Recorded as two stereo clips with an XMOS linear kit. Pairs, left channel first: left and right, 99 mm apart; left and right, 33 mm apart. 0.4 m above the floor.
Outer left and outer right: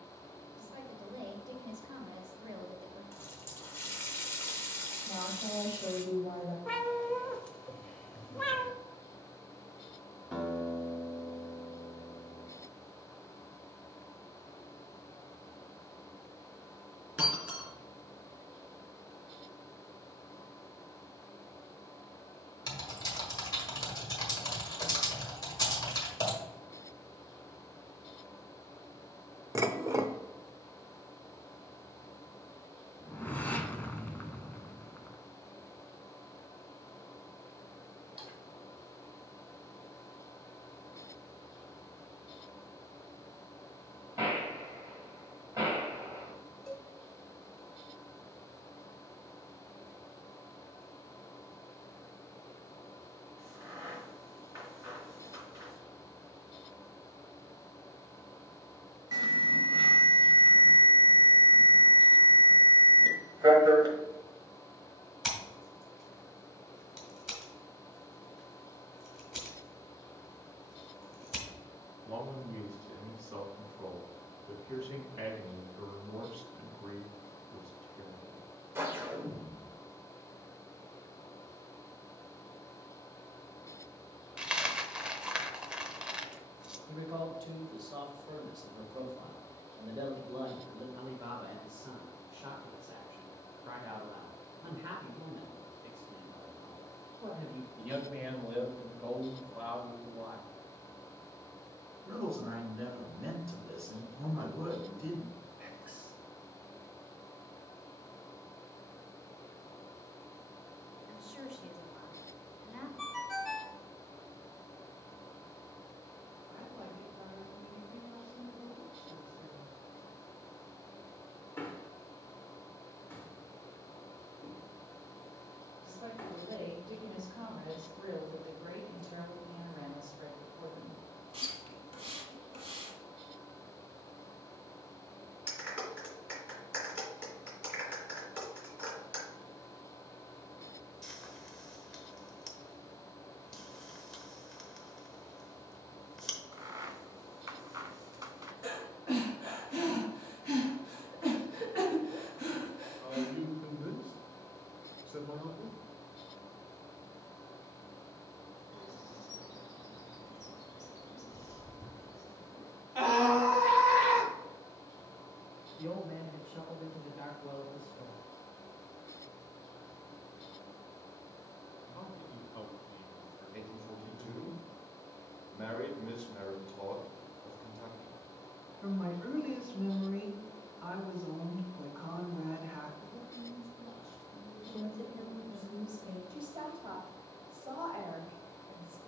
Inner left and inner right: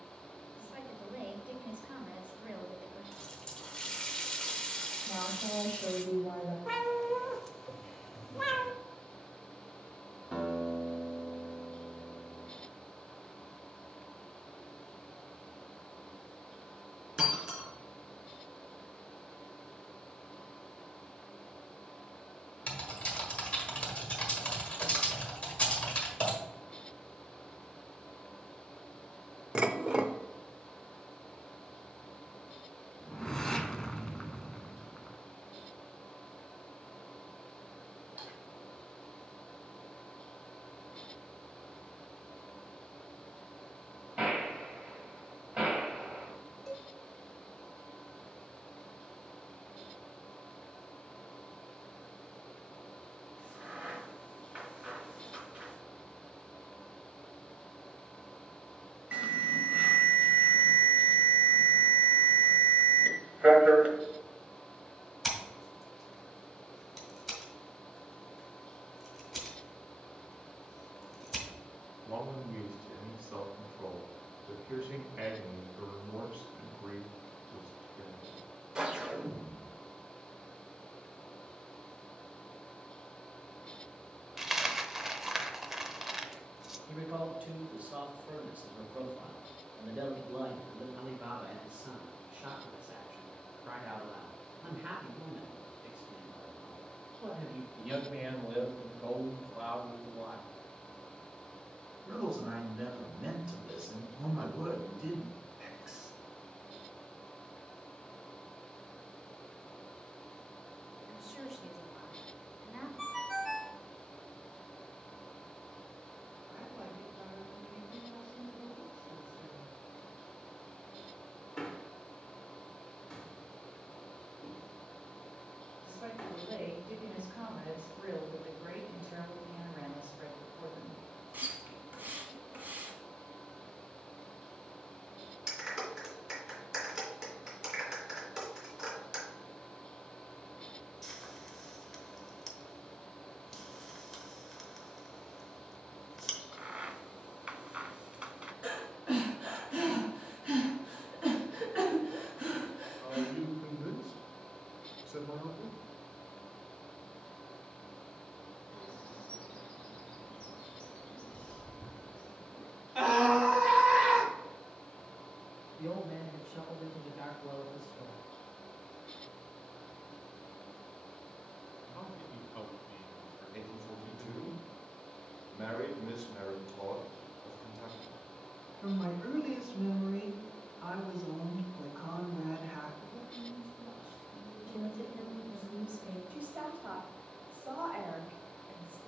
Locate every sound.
0.6 s a woman speaking: 45° right (ahead or behind), 1.4 m
3.1 s a running tap: 25° left (ahead or behind), 0.8 m
5.0 s a woman speaking: 45° left (ahead or behind), 2.5 m
6.7 s a cat meowing: 10° left (ahead or behind), 0.7 m
10.3 s a guitar: 5° right (ahead or behind), 2.5 m
17.2 s breaking glass: 15° right (ahead or behind), 3.5 m
22.7 s typing on a keyboard: 40° left (ahead or behind), 1.6 m
29.6 s dishes clattering: 30° right (ahead or behind), 0.6 m
33.0 s a whoosh: 20° left (ahead or behind), 0.6 m
38.2 s a splash: 65° right (ahead or behind), 2.5 m
44.2 s a gunshot: 35° right (ahead or behind), 2 m
46.7 s a cowbell: 5° left (ahead or behind), 1.7 m
53.4 s a crack: 35° right (ahead or behind), 3 m
59.1 s an alarm: 45° right (ahead or behind), 1.2 m
65.2 s scissors: 5° right (ahead or behind), 1.9 m
72.0 s a man speaking: 40° right (ahead or behind), 3 m
78.8 s a whoosh: 25° right (ahead or behind), 1.0 m
84.4 s a dropped coin: 10° right (ahead or behind), 0.6 m
86.9 s a man speaking: 45° right (ahead or behind), 1.6 m
91.0 s a man speaking: 30° right (ahead or behind), 1.1 m
97.8 s a man speaking: 15° right (ahead or behind), 1.8 m
102.0 s a man speaking: 30° right (ahead or behind), 3.5 m
105.6 s whispering: 15° right (ahead or behind), 1.9 m
111.0 s a woman speaking: 5° right (ahead or behind), 1.1 m
113.0 s a ringtone: centre (ahead or behind), 0.5 m
116.5 s a woman speaking: 25° right (ahead or behind), 1.9 m
121.6 s a man speaking: 20° left (ahead or behind), 0.9 m
125.8 s a woman speaking: 45° right (ahead or behind), 1.6 m
131.3 s a splash: 85° right, 1.2 m
135.5 s a clap: 20° right (ahead or behind), 2.5 m
141.0 s frying: 5° left (ahead or behind), 1.0 m
146.5 s a crack: 40° right (ahead or behind), 0.5 m
148.6 s breathing: 40° right (ahead or behind), 3 m
153.0 s a man speaking: 15° right (ahead or behind), 1.4 m
158.7 s a bird: 35° left (ahead or behind), 1.8 m
162.9 s a scream: 25° right (ahead or behind), 3 m
165.8 s a man speaking: 15° left (ahead or behind), 1.8 m
171.8 s a man speaking: 40° left (ahead or behind), 1.0 m
173.5 s a man speaking: 10° left (ahead or behind), 1.4 m
178.8 s a woman speaking: 15° right (ahead or behind), 1.9 m
183.0 s a woman speaking: 35° right (ahead or behind), 3 m
184.7 s a woman speaking: 45° right (ahead or behind), 3 m
186.3 s a woman speaking: 60° right (ahead or behind), 2.5 m